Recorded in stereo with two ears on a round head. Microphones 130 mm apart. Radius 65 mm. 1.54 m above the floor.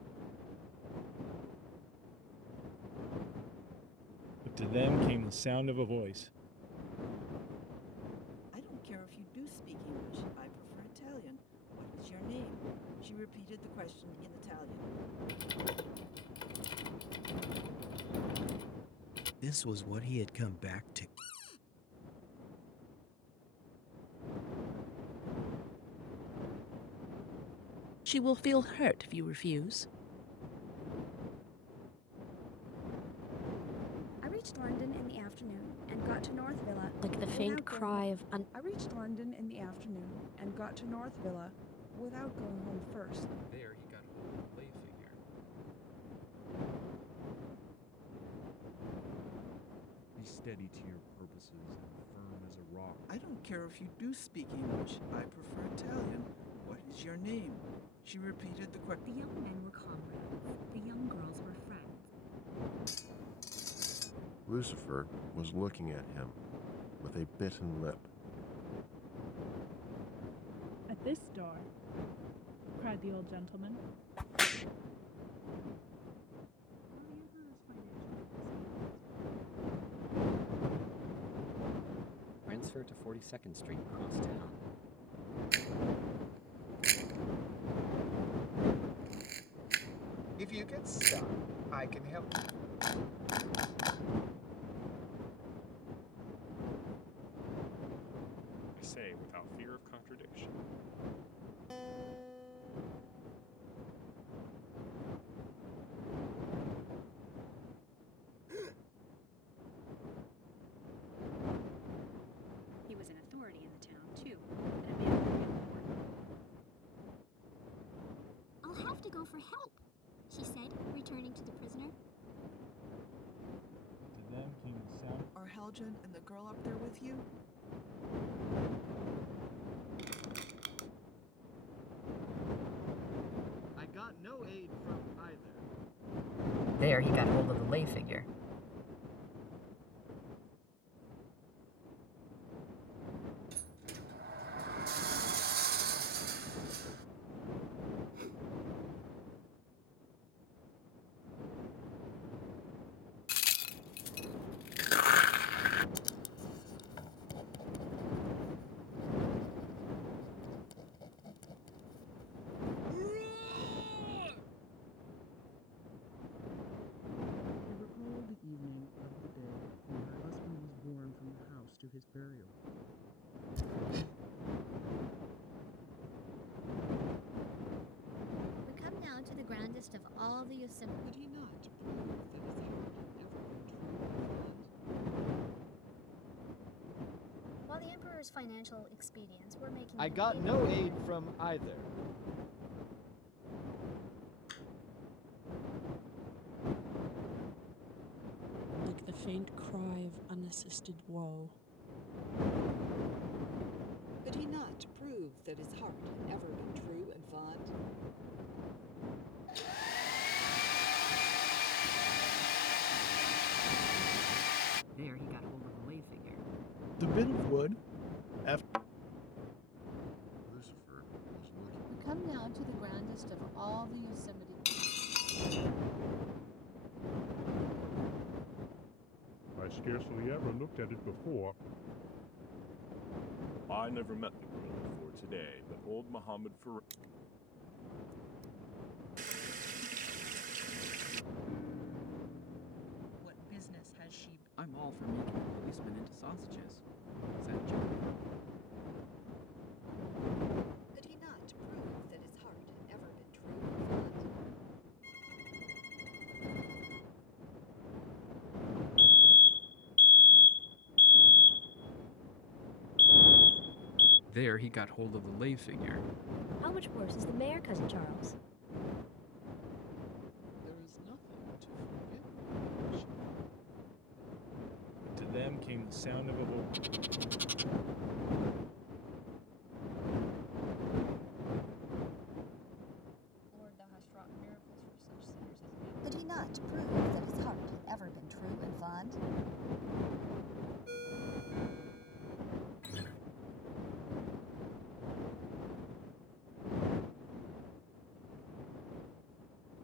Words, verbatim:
But to them came the sound of a voice. I don't care if you do speak English. I prefer Italian. What is your name? She repeated the question in Italian. This was what he had come back to. She will feel hurt if you refuse. I reached London in the afternoon and got to North Villa. Like the faint cry of un- I reached London in the afternoon and got to North Villa without going home first. There he got hold of the lay figure. Be steady to your purposes and firm as a rock. I don't care if you do speak English. I prefer Italian. What is your name? She repeated the question. The young men were comrades. The young girls were friends. Lucifer was looking at him with a bitten lip. At this door, cried the old gentleman. Transfer to forty-second Street, Crosstown. If you get stuck, I can help you. I say without fear of contradiction. He was an authority in the town, too, and a man of important. I'll have to go for help, she said, returning to the prisoner. To them came the sound. Are Helgen and the girl up there with you? I got no aid from either. There he got hold of the lay figure. To his burial. We come now to the grandest of all the assemblies. Could he not prove that his heart had never been true? While the Emperor's financial expedients were making... I got no aid from either. Like the faint cry of unassisted woe. Could he not prove that his heart had never been true and fond? There he got hold of the lay figure. The bit of wood, after Lucifer was looking. We come now to the grandest of all the Yosemite. I scarcely ever looked at it before. I never met the girl before today, but old Muhammad Farooq. What business has she? I'm all for making a policeman into sausages, said John. Could he not prove that his heart had never been true and fond? There he got hold of the lay figure. How much worse is the mayor, Cousin Charles? There is nothing to forgive. But to them came the sound of a voice. Lord, thou hast wrought miracles for such sinners as me. Could he not prove that his heart had ever been true and fond?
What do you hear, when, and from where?
4.5 s a man speaking: 50° right (ahead or behind)
8.5 s a woman speaking: 50° left (ahead or behind)
15.3 s typing on a keyboard: 30° left (ahead or behind)
19.4 s a man speaking: 65° left (ahead or behind)
21.2 s a cupboard door: 35° left (ahead or behind)
28.1 s a woman speaking: 65° left (ahead or behind)
34.2 s a woman speaking: 80° left
37.0 s a woman speaking: 10° left (ahead or behind)
38.5 s a woman speaking: 5° left (ahead or behind)
43.5 s a man speaking: 75° left (ahead or behind)
50.2 s a man speaking: 75° left (ahead or behind)
53.1 s a woman speaking: 80° left
59.1 s a woman speaking: 70° right (ahead or behind)
62.9 s a clink: 20° left (ahead or behind)
64.5 s a man speaking: 15° left (ahead or behind)
70.9 s a woman speaking: 55° right (ahead or behind)
74.2 s a crack: centre (ahead or behind)
76.9 s a woman speaking: 55° right (ahead or behind)
82.5 s a man speaking: 10° left (ahead or behind)
85.5 s a camera shutter: 75° right (ahead or behind)
90.4 s a woman speaking: centre (ahead or behind)
92.3 s a clap: 30° left (ahead or behind)
98.8 s a man speaking: 60° left (ahead or behind)
101.7 s a guitar: 5° right (ahead or behind)
108.5 s a gasp: 20° right (ahead or behind)
112.9 s a woman speaking: 80° right
118.6 s a woman speaking: 25° left (ahead or behind)
124.0 s a man speaking: 35° right (ahead or behind)
125.3 s a woman speaking: centre (ahead or behind)
130.0 s crushing: 85° right
133.8 s a man speaking: centre (ahead or behind)
136.8 s a man speaking: 15° left (ahead or behind)
143.5 s a sliding door: 65° right (ahead or behind)
148.1 s a whoosh: 60° right (ahead or behind)
153.3 s a crack: 70° left (ahead or behind)
155.9 s writing: 30° left (ahead or behind)
162.9 s a shout: 65° right (ahead or behind)
167.7 s a woman speaking: 20° left (ahead or behind)
173.6 s hammering: 70° right (ahead or behind)
178.7 s a woman speaking: 80° right
181.1 s a woman speaking: 40° right (ahead or behind)
187.7 s a woman speaking: 25° left (ahead or behind)
190.0 s a man speaking: 30° left (ahead or behind)
194.5 s a clap: 70° left (ahead or behind)
198.9 s a woman speaking: 35° right (ahead or behind)
204.2 s a woman speaking: 45° right (ahead or behind)
209.5 s a hair dryer: 65° left (ahead or behind)
214.9 s a man speaking: 15° right (ahead or behind)
217.0 s a man speaking: 45° left (ahead or behind)
218.7 s a thud: 5° right (ahead or behind)
220.5 s a man speaking: 80° left
221.9 s a woman speaking: 30° right (ahead or behind)
224.7 s breaking glass: 50° left (ahead or behind)
229.6 s a man speaking: 40° left (ahead or behind)
233.7 s a man speaking: 15° left (ahead or behind)
236.9 s crushing: 45° right (ahead or behind)
239.2 s a running tap: 55° right (ahead or behind)
241.5 s a piano: 55° left (ahead or behind)
243.2 s a woman speaking: 70° left (ahead or behind)
244.6 s a man speaking: 75° left (ahead or behind)
250.9 s a woman speaking: 60° left (ahead or behind)
255.0 s a violin: 15° left (ahead or behind)
259.0 s a fire alarm: 10° left (ahead or behind)
264.3 s a man speaking: 85° left
266.6 s a woman speaking: 45° left (ahead or behind)
270.6 s a woman speaking: 45° left (ahead or behind)
275.1 s a man speaking: 70° right (ahead or behind)
276.7 s a bird: 15° right (ahead or behind)
283.5 s a woman speaking: 5° left (ahead or behind)
286.0 s a woman speaking: 25° right (ahead or behind)
290.9 s a ringtone: 70° right (ahead or behind)
292.8 s a guitar: 15° left (ahead or behind)